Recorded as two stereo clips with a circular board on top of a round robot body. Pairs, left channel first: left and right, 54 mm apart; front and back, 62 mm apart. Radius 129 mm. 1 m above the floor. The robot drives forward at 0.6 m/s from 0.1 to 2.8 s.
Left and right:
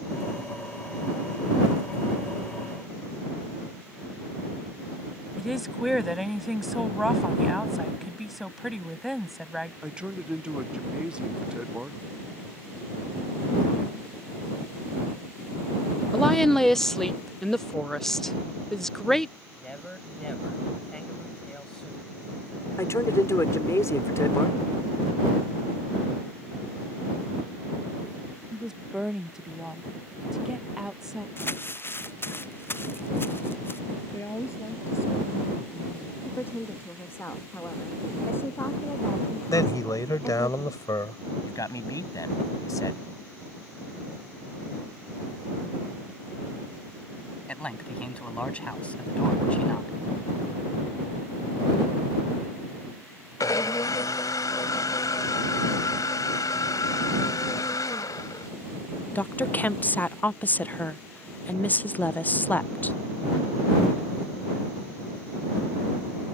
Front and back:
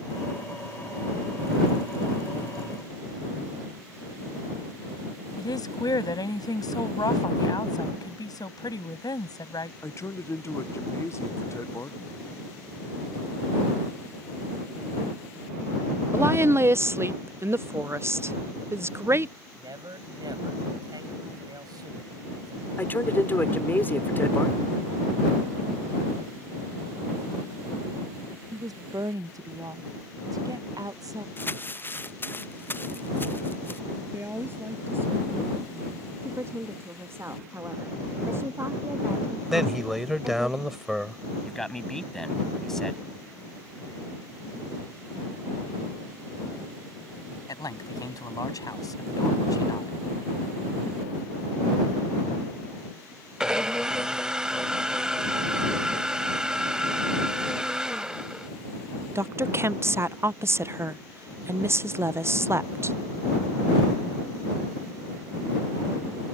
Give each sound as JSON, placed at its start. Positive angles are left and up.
{"t": 5.4, "sound": "a woman speaking", "azimuth_deg": -5}
{"t": 9.8, "sound": "a man speaking", "azimuth_deg": -25}
{"t": 16.1, "sound": "a woman speaking", "azimuth_deg": 170}
{"t": 19.6, "sound": "a man speaking", "azimuth_deg": 165}
{"t": 22.8, "sound": "a man speaking", "azimuth_deg": 60}
{"t": 28.5, "sound": "a woman speaking", "azimuth_deg": -170}
{"t": 31.4, "sound": "crumpling", "azimuth_deg": 50}
{"t": 34.1, "sound": "a woman speaking", "azimuth_deg": 125}
{"t": 36.2, "sound": "a woman speaking", "azimuth_deg": 130}
{"t": 39.5, "sound": "a man speaking", "azimuth_deg": 95}
{"t": 41.4, "sound": "a man speaking", "azimuth_deg": 85}
{"t": 47.5, "sound": "a man speaking", "azimuth_deg": 20}
{"t": 53.4, "sound": "a blender", "azimuth_deg": 100}
{"t": 59.1, "sound": "a woman speaking", "azimuth_deg": 140}